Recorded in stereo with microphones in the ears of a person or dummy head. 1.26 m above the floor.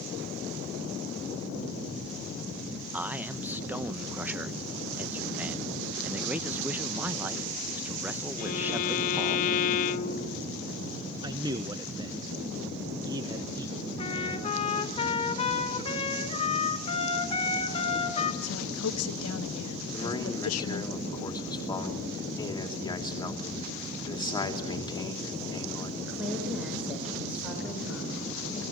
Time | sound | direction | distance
2.9 | a man speaking | 5° right (ahead or behind) | 0.8 m
8.4 | a violin | 40° left (ahead or behind) | 0.6 m
11.2 | a man speaking | 15° right (ahead or behind) | 0.9 m
14.0 | a trumpet | 35° left (ahead or behind) | 2.5 m
18.4 | a woman speaking | 85° left | 1.4 m
19.9 | a man speaking | 20° left (ahead or behind) | 3.5 m
26.0 | a woman speaking | 5° right (ahead or behind) | 6 m